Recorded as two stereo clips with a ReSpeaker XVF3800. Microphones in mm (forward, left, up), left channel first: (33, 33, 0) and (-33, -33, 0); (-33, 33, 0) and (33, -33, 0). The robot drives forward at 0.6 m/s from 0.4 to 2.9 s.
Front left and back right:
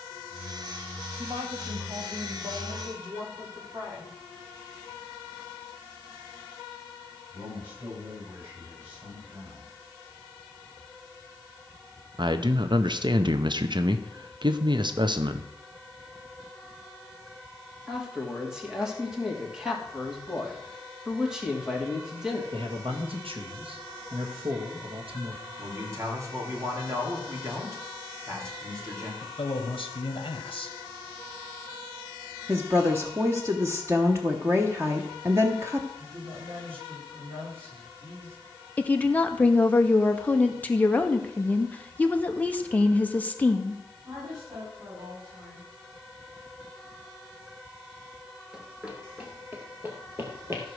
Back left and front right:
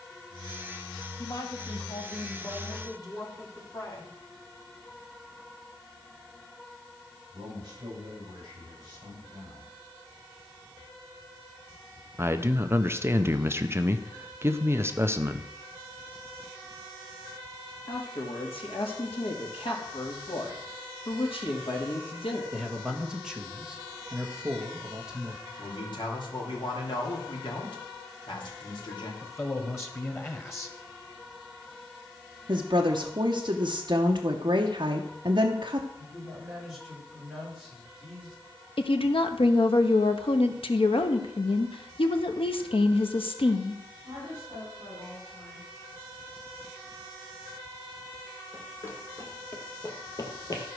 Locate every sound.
1.2 s a woman speaking: 175° right, 2 m
7.3 s a man speaking: 90° right, 6.5 m
12.2 s a man speaking: 105° right, 0.6 m
17.9 s a man speaking: 140° left, 2.5 m
22.5 s a man speaking: 125° right, 1.7 m
25.6 s a man speaking: 165° left, 3 m
29.2 s a man speaking: 75° left, 1.4 m
32.5 s a woman speaking: 80° right, 0.9 m
36.0 s a man speaking: 130° right, 5.5 m
38.8 s a woman speaking: 120° left, 1.0 m
44.0 s a woman speaking: 90° right, 6 m
48.5 s running footsteps: 150° left, 1.7 m; by 50.6 s 175° left, 2.5 m